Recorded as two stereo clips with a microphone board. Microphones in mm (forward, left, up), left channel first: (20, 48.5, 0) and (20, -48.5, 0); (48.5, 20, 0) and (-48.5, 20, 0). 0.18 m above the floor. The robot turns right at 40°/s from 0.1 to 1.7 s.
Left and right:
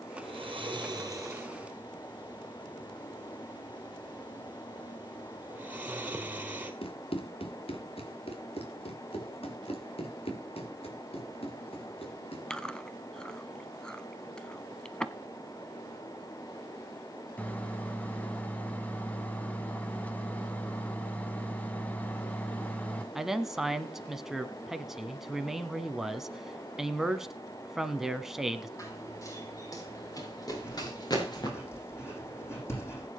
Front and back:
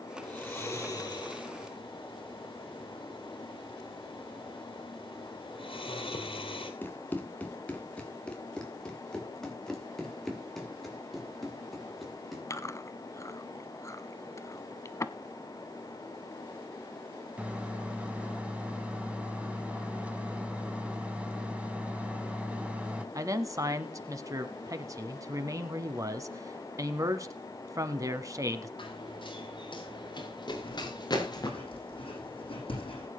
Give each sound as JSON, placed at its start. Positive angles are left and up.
{"t": 0.2, "sound": "snoring", "azimuth_deg": -75, "distance_m": 2.5}
{"t": 6.8, "sound": "running footsteps", "azimuth_deg": 70, "distance_m": 2.0}
{"t": 12.5, "sound": "chewing", "azimuth_deg": 15, "distance_m": 0.7}
{"t": 17.4, "sound": "a microwave", "azimuth_deg": 130, "distance_m": 0.9}
{"t": 23.1, "sound": "a man speaking", "azimuth_deg": -170, "distance_m": 1.2}
{"t": 28.8, "sound": "running footsteps", "azimuth_deg": 35, "distance_m": 5.5}
{"t": 30.5, "sound": "writing", "azimuth_deg": 25, "distance_m": 9.5}